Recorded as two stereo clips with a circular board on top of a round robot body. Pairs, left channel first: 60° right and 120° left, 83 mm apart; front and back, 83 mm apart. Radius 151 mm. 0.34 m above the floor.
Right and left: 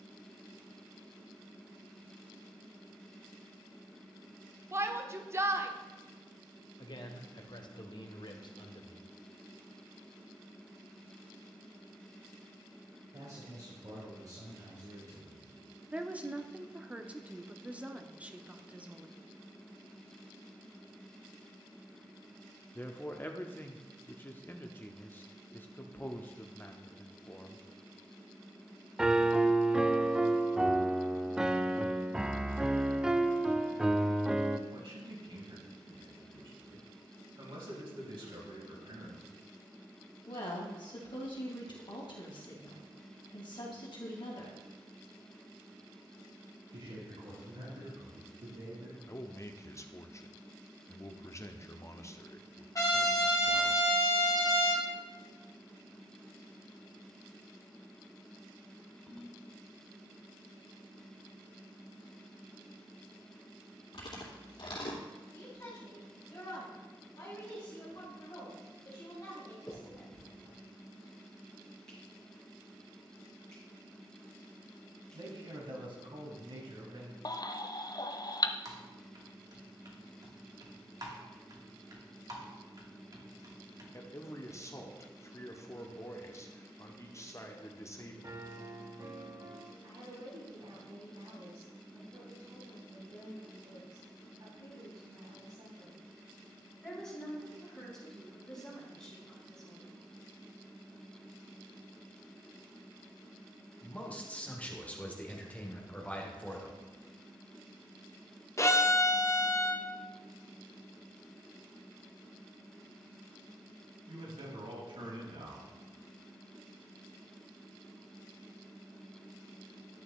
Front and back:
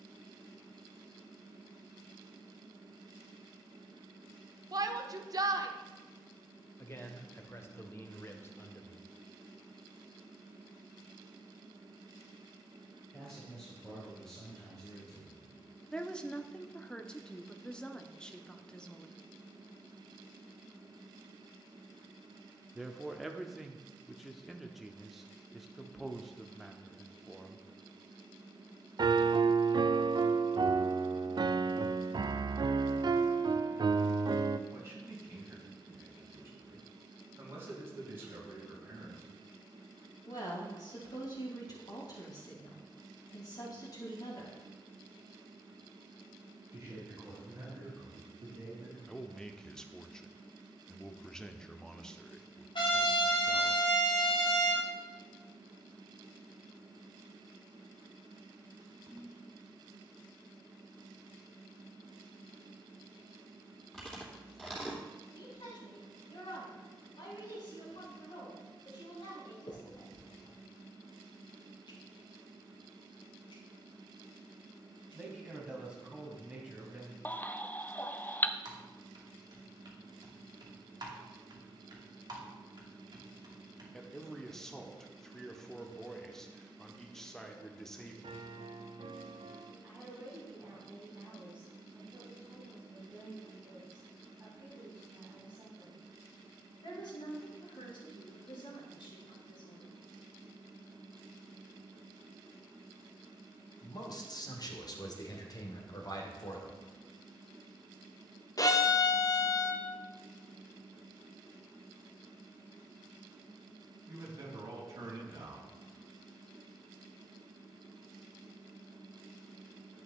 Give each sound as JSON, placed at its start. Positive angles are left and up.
{"t": 4.7, "sound": "a shout", "azimuth_deg": 165, "distance_m": 1.2}
{"t": 6.8, "sound": "a man speaking", "azimuth_deg": -55, "distance_m": 1.4}
{"t": 13.1, "sound": "a man speaking", "azimuth_deg": 80, "distance_m": 3.0}
{"t": 15.9, "sound": "a woman speaking", "azimuth_deg": 65, "distance_m": 1.1}
{"t": 22.8, "sound": "a man speaking", "azimuth_deg": -95, "distance_m": 0.9}
{"t": 29.0, "sound": "a piano", "azimuth_deg": -160, "distance_m": 0.5}
{"t": 34.7, "sound": "a man speaking", "azimuth_deg": 120, "distance_m": 3.5}
{"t": 40.3, "sound": "a woman speaking", "azimuth_deg": -35, "distance_m": 2.5}
{"t": 46.7, "sound": "a man speaking", "azimuth_deg": 130, "distance_m": 4.0}
{"t": 49.1, "sound": "a man speaking", "azimuth_deg": -75, "distance_m": 1.0}
{"t": 52.8, "sound": "a trumpet", "azimuth_deg": -10, "distance_m": 2.5}
{"t": 59.1, "sound": "a ringtone", "azimuth_deg": -150, "distance_m": 1.6}
{"t": 63.9, "sound": "chewing", "azimuth_deg": -90, "distance_m": 2.5}
{"t": 65.3, "sound": "a woman speaking", "azimuth_deg": 0, "distance_m": 3.5}
{"t": 69.7, "sound": "a finger snap", "azimuth_deg": 20, "distance_m": 5.0}
{"t": 75.1, "sound": "a man speaking", "azimuth_deg": 100, "distance_m": 3.0}
{"t": 77.2, "sound": "a baby crying", "azimuth_deg": -60, "distance_m": 0.7}
{"t": 78.7, "sound": "typing on a keyboard", "azimuth_deg": 150, "distance_m": 2.5}
{"t": 83.9, "sound": "a man speaking", "azimuth_deg": -80, "distance_m": 1.6}
{"t": 88.2, "sound": "a piano", "azimuth_deg": 175, "distance_m": 0.7}
{"t": 89.8, "sound": "a woman speaking", "azimuth_deg": 105, "distance_m": 4.5}
{"t": 96.8, "sound": "a woman speaking", "azimuth_deg": 25, "distance_m": 5.0}
{"t": 103.8, "sound": "a man speaking", "azimuth_deg": 10, "distance_m": 2.0}
{"t": 108.6, "sound": "a violin", "azimuth_deg": -20, "distance_m": 1.0}
{"t": 114.1, "sound": "a man speaking", "azimuth_deg": 130, "distance_m": 3.0}